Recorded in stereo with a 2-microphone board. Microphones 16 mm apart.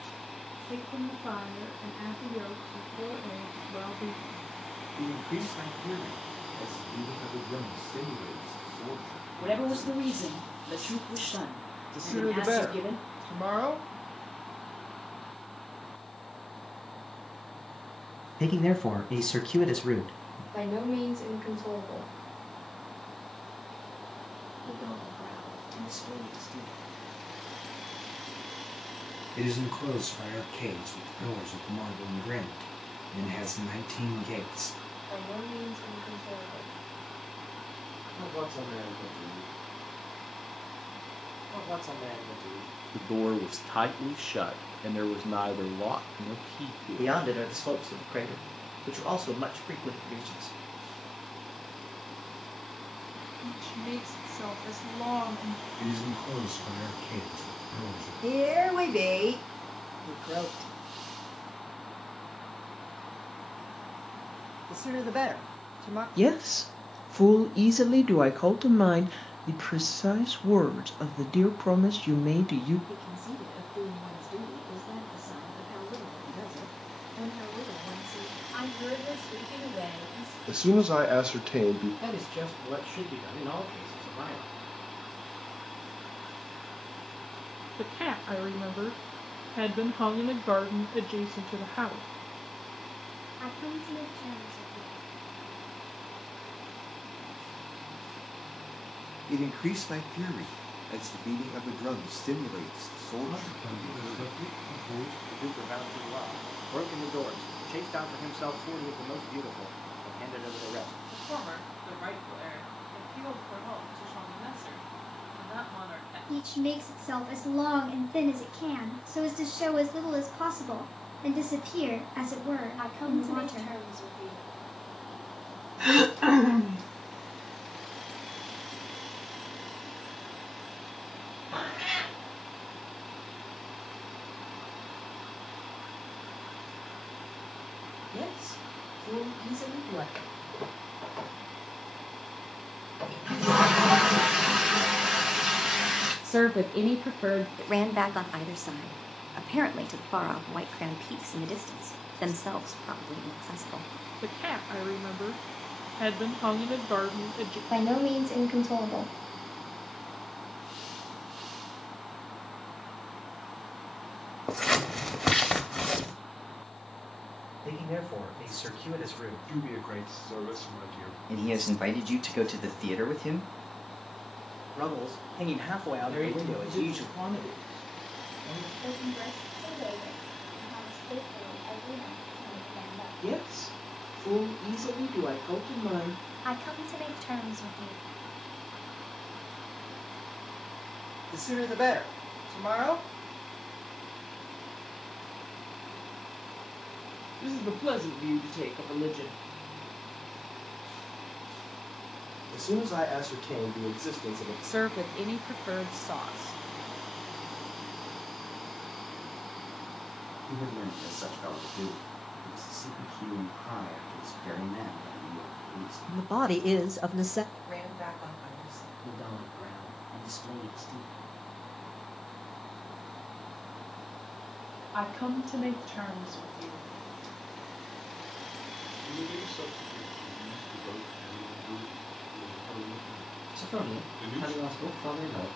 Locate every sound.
0.7 s a woman speaking: 25° right (ahead or behind), 1.5 m
5.0 s a man speaking: 5° right (ahead or behind), 3 m
9.4 s a woman speaking: 30° right (ahead or behind), 2.5 m
11.9 s a woman speaking: 55° right (ahead or behind), 1.2 m
18.4 s a man speaking: 45° left (ahead or behind), 1.0 m
20.5 s a woman speaking: 5° right (ahead or behind), 4 m
24.6 s a man speaking: 35° right (ahead or behind), 2 m
29.4 s a man speaking: 30° left (ahead or behind), 3 m
35.1 s a woman speaking: 5° right (ahead or behind), 4.5 m
38.2 s a man speaking: 80° right, 2 m
41.5 s a man speaking: 10° left (ahead or behind), 1.8 m
42.9 s a man speaking: 25° right (ahead or behind), 0.6 m
47.0 s a man speaking: 45° right (ahead or behind), 1.2 m
53.4 s a woman speaking: 10° right (ahead or behind), 1.0 m
55.8 s a man speaking: 85° right, 3 m
58.2 s a woman speaking: 70° right (ahead or behind), 1.2 m
64.7 s a woman speaking: 80° right, 0.6 m
66.2 s a woman speaking: centre (ahead or behind), 0.7 m
72.9 s a woman speaking: 35° right (ahead or behind), 2 m
78.5 s a woman speaking: centre (ahead or behind), 4.5 m
80.5 s a man speaking: 70° right (ahead or behind), 0.8 m
82.0 s a man speaking: 40° right (ahead or behind), 2 m
87.8 s a woman speaking: 40° right (ahead or behind), 0.6 m
93.4 s a woman speaking: 5° right (ahead or behind), 1.2 m
99.3 s a man speaking: 5° left (ahead or behind), 1.1 m
103.3 s a man speaking: 40° left (ahead or behind), 2.5 m
105.3 s a man speaking: 15° left (ahead or behind), 0.8 m
111.1 s a woman speaking: 70° right (ahead or behind), 2.5 m
116.3 s a woman speaking: 85° right, 1.8 m
122.8 s a woman speaking: 35° left (ahead or behind), 3.5 m
125.8 s throat clearing: 50° right (ahead or behind), 0.8 m
131.5 s a cat meowing: 45° right (ahead or behind), 1.3 m
138.1 s a woman speaking: 80° right, 2.5 m
140.2 s a toilet flushing: 60° right (ahead or behind), 1.9 m
146.2 s a woman speaking: 45° right (ahead or behind), 0.7 m
147.6 s a woman speaking: 20° right (ahead or behind), 0.7 m
154.2 s a woman speaking: 65° right (ahead or behind), 0.7 m
157.7 s a woman speaking: 15° right (ahead or behind), 1.6 m
164.5 s scissors: 15° left (ahead or behind), 0.8 m
167.7 s a man speaking: 35° right (ahead or behind), 3 m
169.5 s a man speaking: 25° left (ahead or behind), 1.6 m
171.3 s a man speaking: 15° right (ahead or behind), 1.2 m
174.8 s a man speaking: 35° right (ahead or behind), 1.1 m
176.1 s a man speaking: 40° right (ahead or behind), 1.6 m
178.8 s a woman speaking: 5° right (ahead or behind), 4 m
183.2 s a woman speaking: 10° left (ahead or behind), 3 m
186.4 s a woman speaking: 5° left (ahead or behind), 0.9 m
191.3 s a woman speaking: 15° right (ahead or behind), 2.5 m
197.4 s a woman speaking: 25° left (ahead or behind), 0.7 m
202.5 s a man speaking: 5° left (ahead or behind), 3 m
204.6 s a woman speaking: 25° right (ahead or behind), 0.6 m
210.5 s a man speaking: 15° right (ahead or behind), 4 m
216.1 s a man speaking: 10° right (ahead or behind), 0.6 m
217.5 s a woman speaking: 30° right (ahead or behind), 3 m
219.0 s a man speaking: 5° left (ahead or behind), 2 m
224.9 s a woman speaking: 20° right (ahead or behind), 1.9 m
229.0 s a man speaking: 5° right (ahead or behind), 3.5 m
233.6 s a man speaking: 75° right (ahead or behind), 2.5 m